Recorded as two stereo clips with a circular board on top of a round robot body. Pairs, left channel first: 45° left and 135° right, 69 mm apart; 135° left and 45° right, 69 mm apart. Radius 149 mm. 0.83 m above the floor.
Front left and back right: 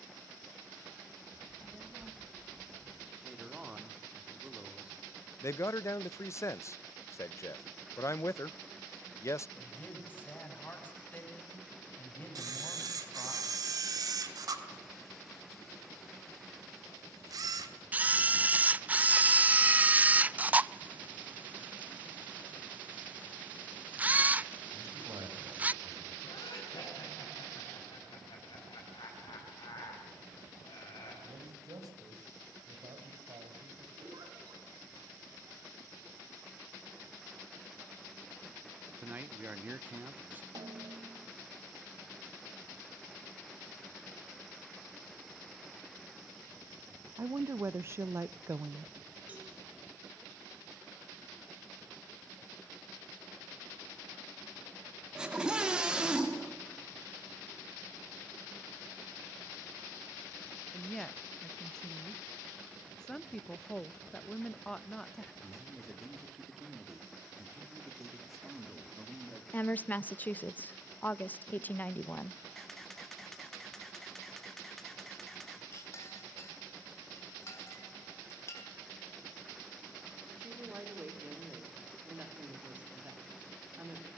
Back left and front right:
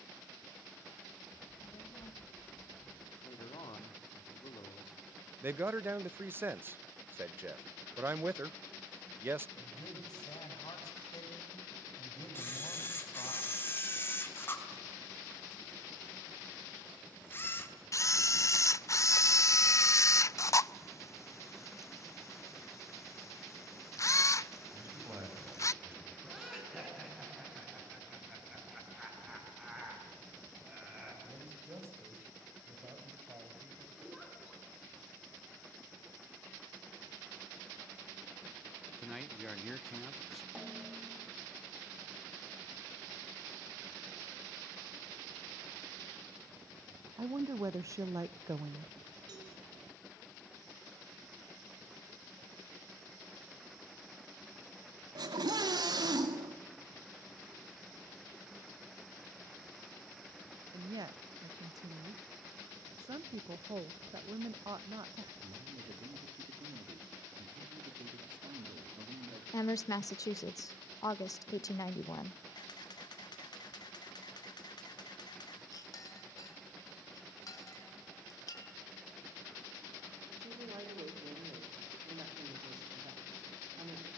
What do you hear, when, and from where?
1.3 s a child speaking: 140° left, 2.0 m
3.2 s a man speaking: 145° left, 2 m
5.4 s a man speaking: 10° left, 0.5 m
9.6 s a man speaking: 110° left, 6 m
12.3 s a camera shutter: 165° right, 2.5 m
17.9 s a camera shutter: 165° left, 0.6 m
24.7 s a man speaking: 100° right, 6 m
26.2 s laughter: 30° left, 7.5 m
31.2 s a man speaking: 100° right, 5.5 m
34.0 s a giggle: 125° right, 9.5 m
39.0 s a man speaking: 135° right, 1.0 m
40.5 s a snare drum: 115° right, 1.8 m
47.2 s a woman speaking: 85° right, 0.5 m
49.3 s a cowbell: 65° right, 9.5 m
55.1 s a scream: 55° right, 2.5 m
60.7 s a woman speaking: 35° right, 0.8 m
65.4 s a man speaking: 45° right, 1.8 m
69.5 s a woman speaking: 110° left, 0.7 m
72.5 s a camera shutter: 130° left, 2.5 m
75.7 s a clink: 100° left, 3.5 m
80.4 s a woman speaking: 65° right, 3.5 m